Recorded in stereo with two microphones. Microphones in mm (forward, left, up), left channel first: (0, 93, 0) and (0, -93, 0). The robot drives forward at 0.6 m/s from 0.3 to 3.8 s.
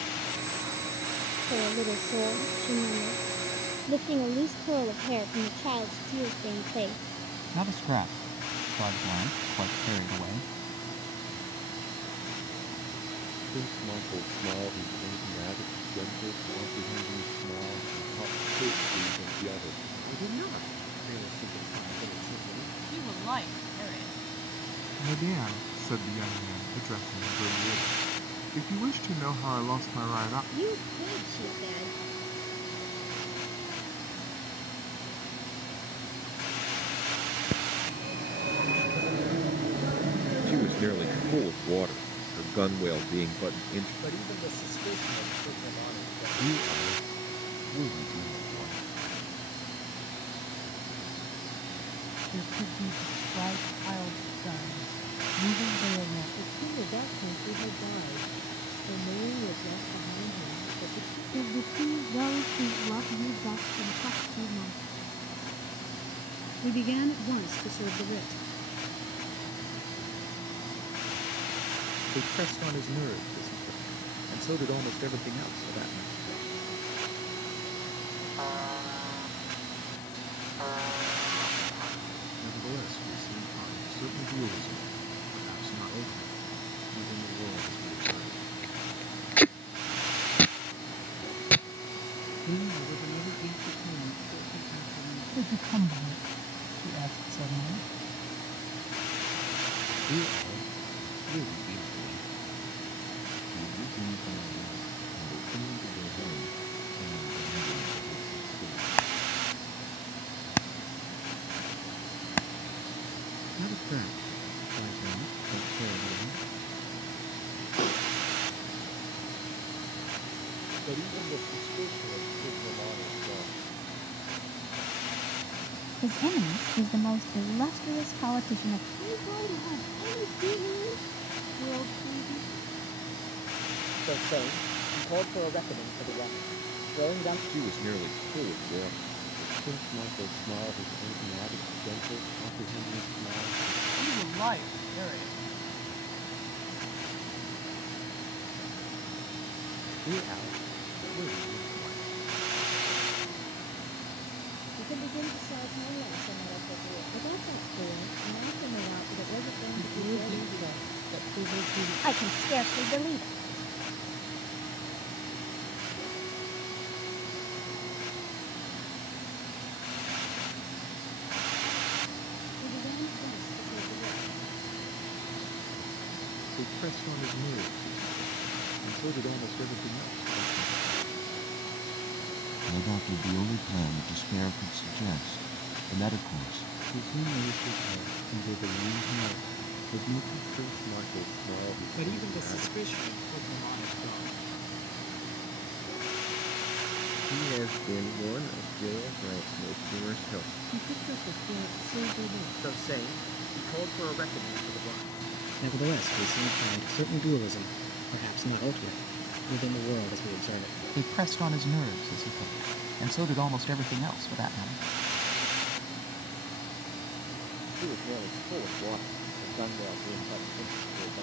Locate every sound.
1.5 s a woman speaking: 40° right (ahead or behind); by 7.0 s 35° right (ahead or behind)
7.5 s a man speaking: 35° right (ahead or behind)
13.5 s a man speaking: 10° right (ahead or behind)
19.8 s a woman speaking: 75° right (ahead or behind)
22.9 s a woman speaking: 5° right (ahead or behind)
25.0 s a man speaking: 15° right (ahead or behind)
30.5 s a woman speaking: 45° right (ahead or behind)
37.5 s a phone ringing: 75° right (ahead or behind)
40.5 s a man speaking: 10° right (ahead or behind)
44.0 s a man speaking: 85° left
46.4 s a man speaking: 30° right (ahead or behind)
52.3 s a woman speaking: 5° left (ahead or behind)
56.4 s a woman speaking: 75° left (ahead or behind)
61.3 s a woman speaking: 5° left (ahead or behind)
66.6 s a woman speaking: 45° left (ahead or behind)
72.1 s a woman speaking: 75° right (ahead or behind)
78.4 s a buzzer: 20° right (ahead or behind)
82.4 s a man speaking: 30° right (ahead or behind)
88.0 s tape being pulled: 10° left (ahead or behind)
92.5 s a man speaking: 55° left (ahead or behind)
95.3 s a woman speaking: 25° right (ahead or behind)
100.1 s a man speaking: 45° right (ahead or behind)
103.5 s a man speaking: 20° left (ahead or behind)
109.0 s hammering: 10° left (ahead or behind)
113.6 s a man speaking: 55° right (ahead or behind)
117.8 s a pop: 40° left (ahead or behind)
120.9 s a man speaking: 30° right (ahead or behind)
126.0 s a woman speaking: 15° left (ahead or behind)
129.0 s a woman speaking: 25° left (ahead or behind)
134.1 s a man speaking: 45° left (ahead or behind)
137.5 s a man speaking: 65° right (ahead or behind)
139.7 s a man speaking: 5° right (ahead or behind)
144.0 s a woman speaking: 20° right (ahead or behind)
150.1 s a man speaking: 15° right (ahead or behind)
154.8 s a woman speaking: 35° left (ahead or behind)
157.1 s a woman speaking: 80° left
159.8 s a woman speaking: 65° right (ahead or behind)
162.0 s a woman speaking: 10° left (ahead or behind)
172.6 s a woman speaking: 65° left (ahead or behind)
176.6 s a woman speaking: 80° left
182.7 s a man speaking: 25° left (ahead or behind)
186.9 s a man speaking: 55° left (ahead or behind)
190.6 s a man speaking: 80° left
192.0 s a man speaking: 45° left (ahead or behind)
197.3 s a man speaking: 10° left (ahead or behind)
200.7 s a woman speaking: 55° right (ahead or behind)
202.6 s a man speaking: 15° left (ahead or behind)
205.6 s a man speaking: 45° left (ahead or behind)
210.9 s a woman speaking: 25° right (ahead or behind)
217.8 s a man speaking: 35° right (ahead or behind)